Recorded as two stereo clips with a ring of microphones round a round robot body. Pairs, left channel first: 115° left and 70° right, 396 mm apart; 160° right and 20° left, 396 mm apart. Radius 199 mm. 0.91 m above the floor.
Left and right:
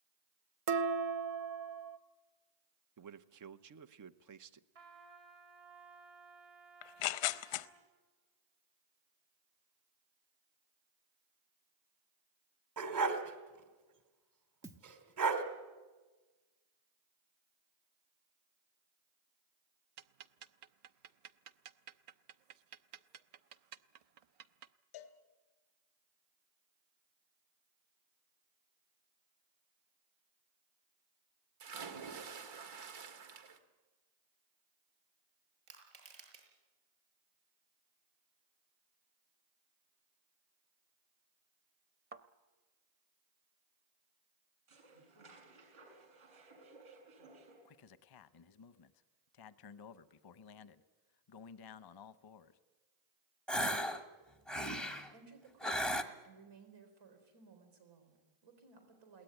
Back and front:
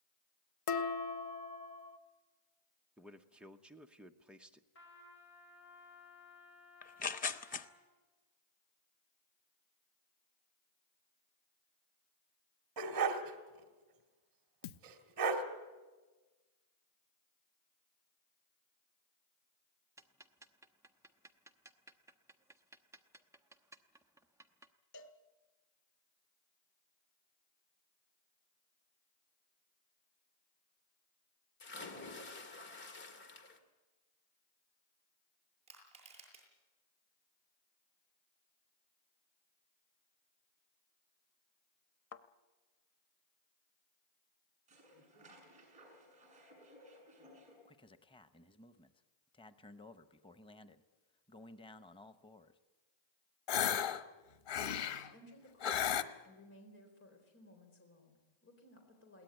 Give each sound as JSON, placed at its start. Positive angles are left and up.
{"t": 0.7, "sound": "dishes clattering", "azimuth_deg": -115, "distance_m": 1.1}
{"t": 3.0, "sound": "a man speaking", "azimuth_deg": -65, "distance_m": 0.9}
{"t": 4.8, "sound": "a trumpet", "azimuth_deg": -95, "distance_m": 4.0}
{"t": 6.8, "sound": "tearing paper", "azimuth_deg": 130, "distance_m": 0.8}
{"t": 12.8, "sound": "a dog barking", "azimuth_deg": -20, "distance_m": 2.5}
{"t": 14.6, "sound": "a thud", "azimuth_deg": -150, "distance_m": 0.7}
{"t": 20.0, "sound": "ticking", "azimuth_deg": -60, "distance_m": 0.8}
{"t": 24.9, "sound": "a cowbell", "azimuth_deg": 150, "distance_m": 1.8}
{"t": 31.6, "sound": "a splash", "azimuth_deg": -95, "distance_m": 2.0}
{"t": 35.7, "sound": "crushing", "azimuth_deg": -55, "distance_m": 7.0}
{"t": 42.1, "sound": "a thud", "azimuth_deg": -125, "distance_m": 0.8}
{"t": 44.7, "sound": "dishes clattering", "azimuth_deg": -50, "distance_m": 7.0}
{"t": 47.6, "sound": "a man speaking", "azimuth_deg": 125, "distance_m": 0.9}
{"t": 53.5, "sound": "a gasp", "azimuth_deg": -160, "distance_m": 1.2}
{"t": 55.0, "sound": "a woman speaking", "azimuth_deg": -95, "distance_m": 4.0}